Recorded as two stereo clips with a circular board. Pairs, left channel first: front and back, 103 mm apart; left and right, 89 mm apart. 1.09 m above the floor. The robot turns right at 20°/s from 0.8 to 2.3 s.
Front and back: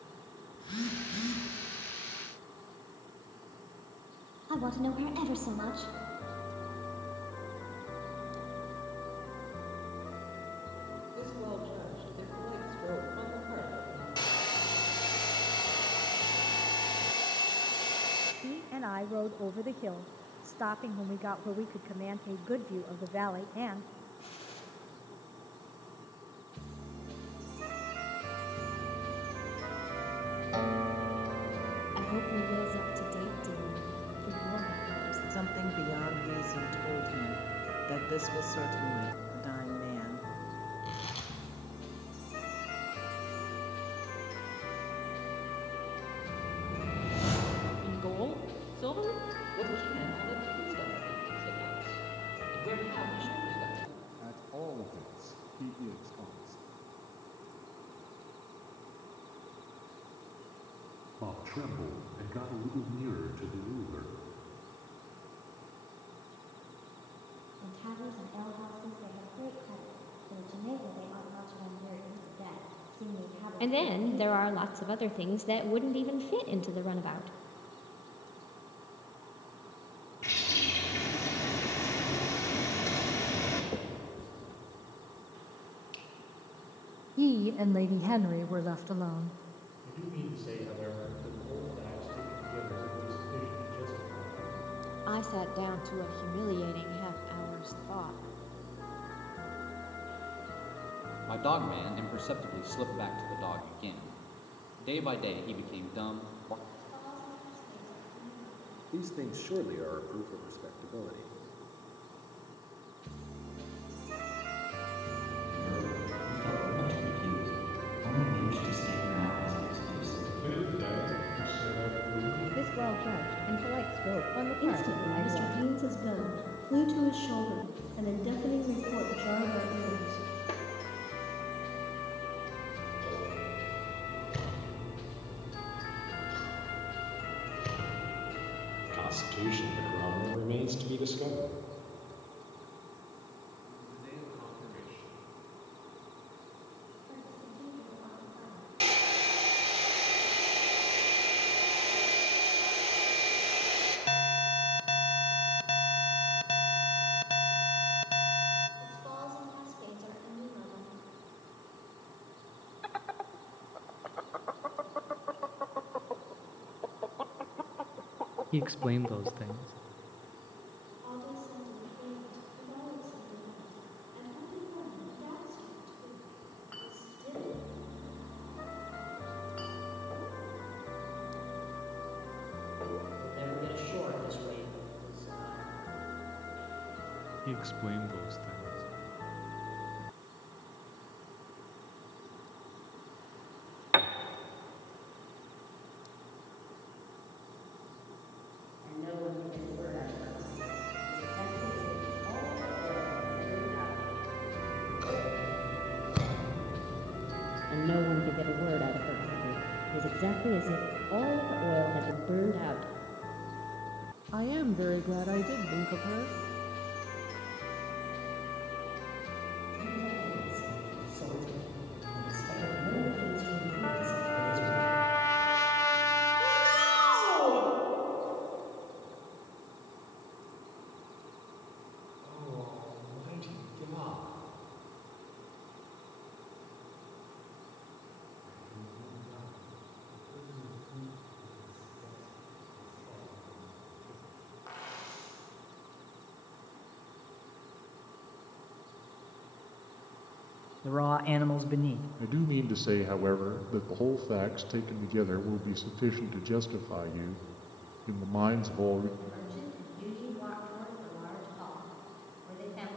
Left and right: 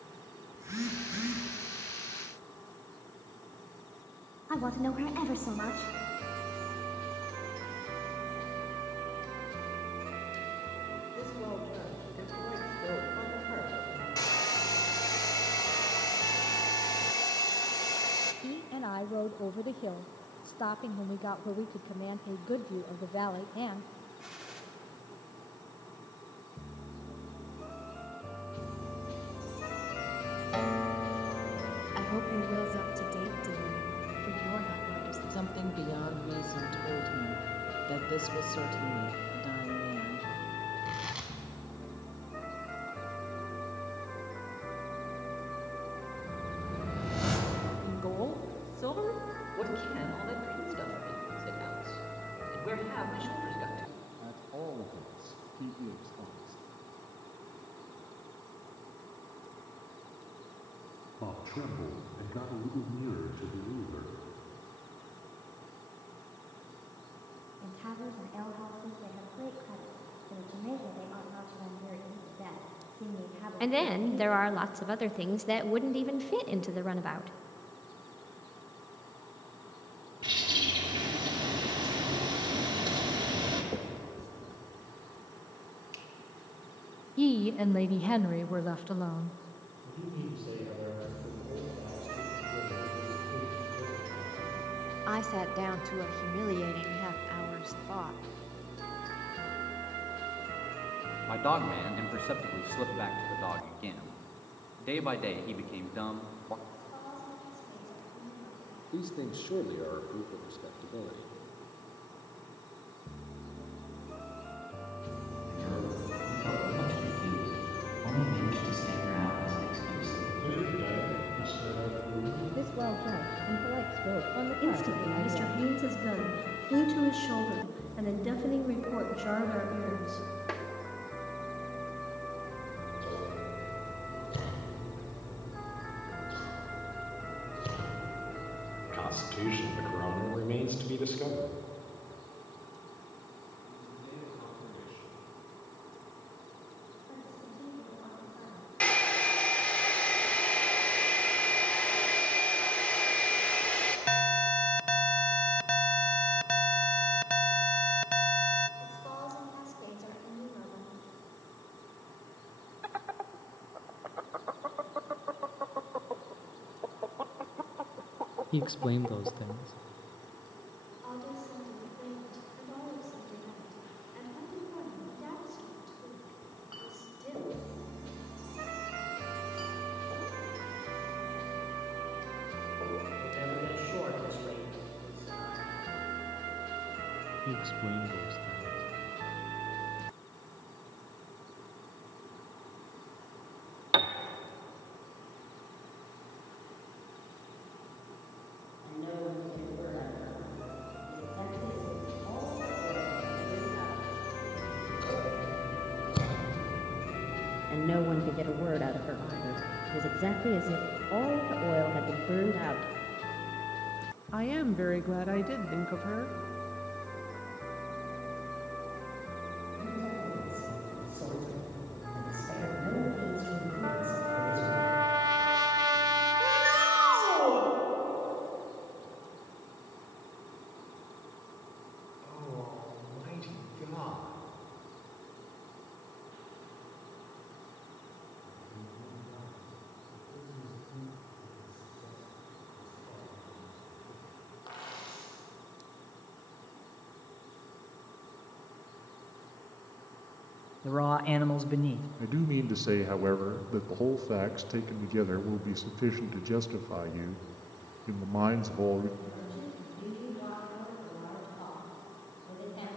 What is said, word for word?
I want to know her ever so much. This well-dressed, she gets the legs filled from the purse. He and I rode over the hill, stopping when we got where we could command a good view of the valley and... I hope we live up to date, dear, for your happiness. Something beyond reason told him that this was certainly a dying man. In gold? Silver? What can all that trees got to take out? And where have my shoulders got to? At all events, he is honest. Bob trembled and got a little nearer to the ruler. In taverns and alehouses, they have great credit, but in Jamaica they ought not to run near it into death, seeing they have... And then there are lots of other things that wouldn't even fit into the runabout. He and Lady Henry were left alone. You mean to say, however, that the whole attitude of Gwendolyn was sufficiently justified? I sat down to a humiliating half-hour's thought. My dogman imperceptibly slipped back to the dog again. Day by day, he became dumb. These things surely are a proof of respectability. Instantly, Mister Haynes's gun flew to his shoulder, and a deafening report jarred our ears. The constitution of the Corona remains to be discovered. He explained those things. He explained those things. And no one could get a word out of her offer. It is exactly as if all the oil had been burned out. I am very glad I did think of her. The raw animals beneath. I do mean to say, however, that the whole facts taken together will be sufficient to justify you in the minds of all...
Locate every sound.
0.5 s a phone buzzing: 35° right, 2.5 m; by 1.5 s 20° right, 2.5 m
4.5 s a woman speaking: 155° left, 1.8 m
11.2 s a woman speaking: 150° left, 4 m
14.2 s a hair dryer: 45° left, 1.2 m
18.4 s a woman speaking: 115° left, 0.5 m
24.2 s a gunshot: 5° right, 3 m
30.5 s a guitar: 175° left, 1.0 m
31.9 s a woman speaking: 5° left, 1.8 m
35.3 s a woman speaking: 65° left, 1.4 m
40.8 s tearing paper: 10° right, 3.5 m
46.1 s a whoosh: 5° left, 7.5 m
47.8 s a woman speaking: 35° left, 1.5 m
49.6 s a man speaking: 10° left, 3.5 m
54.2 s a man speaking: 120° right, 1.2 m
61.2 s a man speaking: 120° left, 1.8 m
67.6 s a woman speaking: 160° right, 2 m
73.6 s a woman speaking: straight ahead, 0.9 m
80.2 s a bird: 60° right, 3 m
83.7 s a finger snap: 40° right, 1.7 m
87.2 s a woman speaking: 155° left, 0.7 m
89.8 s a man speaking: 90° right, 4 m
95.1 s a woman speaking: 10° right, 0.9 m
101.3 s a man speaking: 20° left, 1.6 m
106.7 s a woman speaking: 45° left, 6 m
108.9 s a man speaking: 120° left, 1.5 m
115.5 s a man speaking: 170° left, 7.5 m
120.3 s a man speaking: 70° right, 5 m
122.5 s a woman speaking: 100° right, 1.0 m
124.6 s a woman speaking: straight ahead, 2.0 m
130.5 s tapping: 5° left, 1.8 m
132.5 s scissors: 80° left, 8 m
138.8 s a man speaking: 160° left, 3 m
143.7 s a man speaking: 105° left, 8.5 m
147.1 s a woman speaking: 135° left, 3.5 m
148.8 s a hair dryer: 165° left, 1.9 m
154.1 s an alarm: 15° left, 0.6 m
158.8 s a woman speaking: 135° left, 3.5 m
162.8 s laughter: 75° right, 0.7 m
168.5 s a man speaking: 105° left, 0.5 m
171.0 s a woman speaking: straight behind, 4 m
176.4 s a clink: 75° right, 4 m
183.2 s a man speaking: 155° right, 4.5 m
187.4 s a man speaking: 85° right, 0.7 m
193.9 s a piano: 115° right, 1.0 m
198.8 s a woman speaking: 120° left, 8 m
204.6 s scissors: 100° left, 4 m
207.7 s a woman speaking: 170° right, 0.9 m
214.3 s a woman speaking: 165° left, 0.7 m
219.8 s a man speaking: 155° right, 7 m
223.8 s a trumpet: 55° right, 1.3 m
226.4 s a shout: 25° right, 4 m
232.2 s a man speaking: 165° left, 4.5 m
238.4 s a man speaking: 105° left, 2.5 m
244.7 s a dropped coin: 60° left, 7.5 m
250.8 s a man speaking: 40° left, 0.8 m
252.2 s a man speaking: 135° right, 1.0 m
259.2 s a woman speaking: 85° left, 7.5 m